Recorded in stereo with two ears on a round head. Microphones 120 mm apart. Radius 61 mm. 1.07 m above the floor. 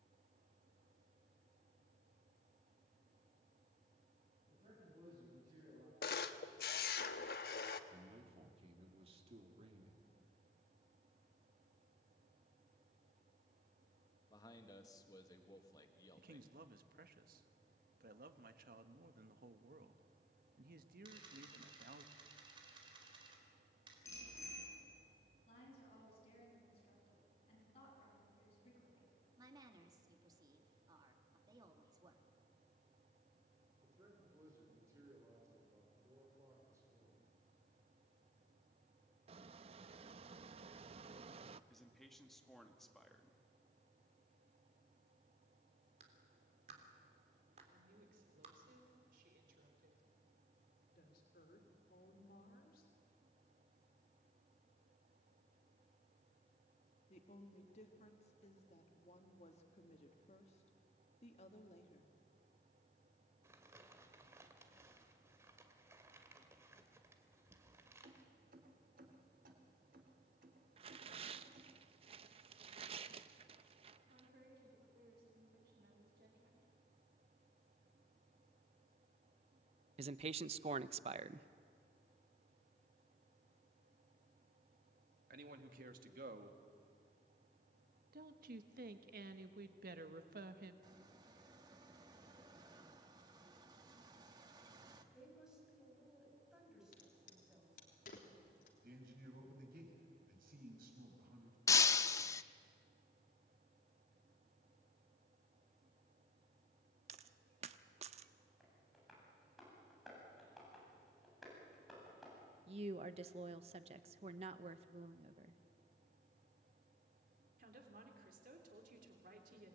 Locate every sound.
4.5 s a man speaking: 40° right (ahead or behind), 9 m; by 5.9 s 45° right (ahead or behind), 11 m
6.0 s a camera shutter: 85° left, 1.1 m
7.9 s a man speaking: 45° right (ahead or behind), 3 m
14.3 s a man speaking: 25° left (ahead or behind), 1.7 m
16.2 s a man speaking: 75° right (ahead or behind), 1.4 m
21.1 s a camera shutter: 40° right (ahead or behind), 3.5 m
24.1 s a bicycle bell: 20° left (ahead or behind), 9 m
25.5 s a woman speaking: 50° left (ahead or behind), 9 m
29.4 s a woman speaking: 30° right (ahead or behind), 2.5 m
33.8 s a man speaking: 25° right (ahead or behind), 4.5 m
39.3 s a squeak: 45° right (ahead or behind), 0.7 m
41.7 s a man speaking: centre (ahead or behind), 2 m
46.0 s a clap: 55° right (ahead or behind), 3.5 m
47.7 s a woman speaking: 75° right (ahead or behind), 4 m
51.0 s a woman speaking: 80° left, 2.5 m
57.1 s a woman speaking: 50° left (ahead or behind), 1.6 m
63.4 s crumpling: 20° right (ahead or behind), 2 m
68.0 s keys jangling: 65° right (ahead or behind), 2.5 m
70.8 s tearing paper: 45° right (ahead or behind), 0.8 m
74.1 s a woman speaking: 85° right, 6.5 m
80.0 s a man speaking: 45° right (ahead or behind), 0.7 m
85.3 s a man speaking: 75° right (ahead or behind), 1.9 m
88.1 s a woman speaking: 75° right (ahead or behind), 1.3 m
90.8 s a squeak: 30° right (ahead or behind), 1.3 m
95.1 s a woman speaking: 5° right (ahead or behind), 7.5 m
96.9 s a crack: 70° left (ahead or behind), 3 m
98.8 s a man speaking: 80° right, 5.5 m
101.7 s breaking glass: 20° left (ahead or behind), 0.6 m
107.1 s a dropped coin: 50° right (ahead or behind), 0.9 m
108.6 s tapping: centre (ahead or behind), 8.5 m
112.7 s a woman speaking: 45° right (ahead or behind), 1.1 m
117.6 s a woman speaking: 60° right (ahead or behind), 3 m